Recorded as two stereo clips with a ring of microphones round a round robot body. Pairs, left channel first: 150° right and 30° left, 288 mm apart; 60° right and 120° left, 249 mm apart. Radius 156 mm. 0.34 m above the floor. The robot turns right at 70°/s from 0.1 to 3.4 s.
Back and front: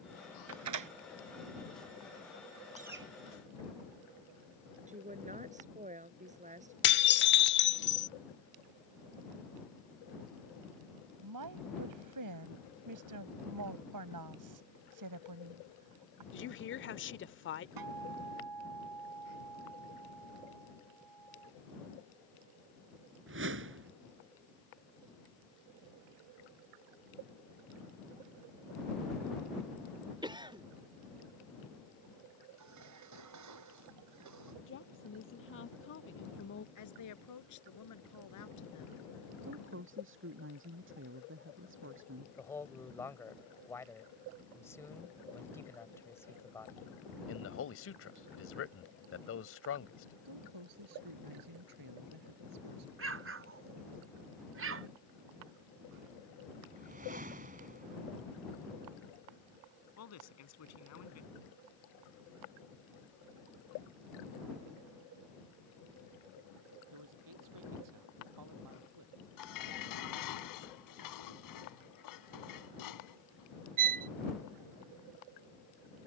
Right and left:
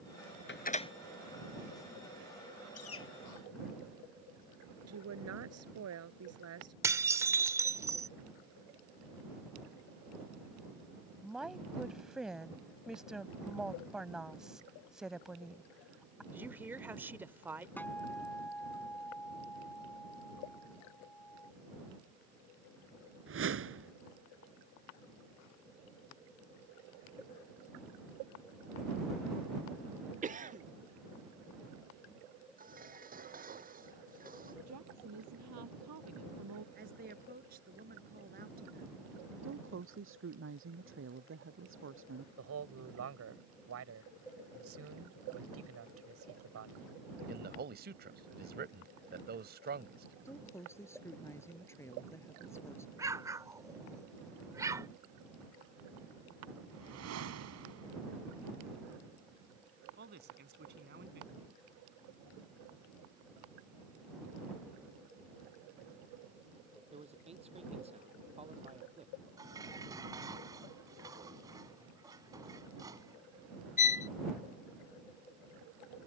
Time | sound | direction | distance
0.5 | a door slam | 15° right | ?
2.8 | a bird | 40° right | ?
4.9 | a woman speaking | 95° left | ?
6.8 | dishes clattering | 165° right | ?
11.2 | a woman speaking | 30° left | ?
16.3 | a woman speaking | 160° right | ?
17.8 | a guitar | 25° left | ?
23.3 | a whoosh | 80° left | ?
30.2 | a cough | 95° left | ?
32.6 | dishes clattering | 65° left | ?
34.7 | a woman speaking | 160° left | ?
36.8 | a woman speaking | straight behind | ?
39.4 | a woman speaking | 80° left | ?
42.4 | a man speaking | 130° left | ?
47.3 | a man speaking | 170° left | ?
50.2 | a woman speaking | 20° left | ?
53.0 | an explosion | 45° left | ?
56.7 | a whoosh | 95° left | ?
60.0 | a man speaking | 175° left | ?
66.9 | a man speaking | 55° left | ?
69.4 | dishes clattering | 160° right | ?
73.8 | a violin | 5° left | ?